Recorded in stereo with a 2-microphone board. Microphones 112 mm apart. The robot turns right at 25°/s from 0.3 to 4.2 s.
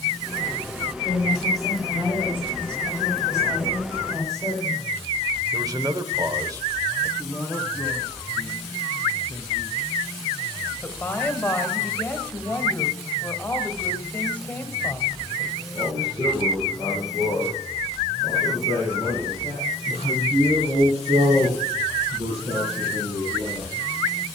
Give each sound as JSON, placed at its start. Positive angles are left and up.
{"t": 1.0, "sound": "a woman speaking", "azimuth_deg": 130, "distance_m": 8.0}
{"t": 5.5, "sound": "a man speaking", "side_deg": -35, "distance_m": 1.0}
{"t": 7.2, "sound": "a man speaking", "side_deg": -15, "distance_m": 2.0}
{"t": 10.8, "sound": "a woman speaking", "side_deg": 15, "distance_m": 1.6}
{"t": 15.7, "sound": "a man speaking", "side_deg": -55, "distance_m": 6.0}
{"t": 19.9, "sound": "a man speaking", "side_deg": -65, "distance_m": 4.0}